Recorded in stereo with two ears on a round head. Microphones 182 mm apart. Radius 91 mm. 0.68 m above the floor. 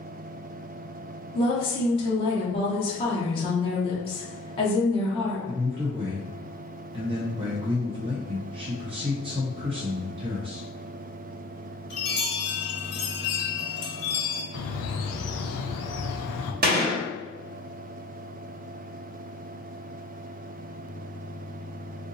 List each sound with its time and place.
1.4 s a woman speaking: 25° left (ahead or behind), 1.1 m
5.5 s a man speaking: 25° right (ahead or behind), 0.5 m
11.9 s a chime: 60° left (ahead or behind), 1.3 m
14.5 s a bird: 90° left, 0.6 m
16.6 s a gunshot: 50° right (ahead or behind), 1.3 m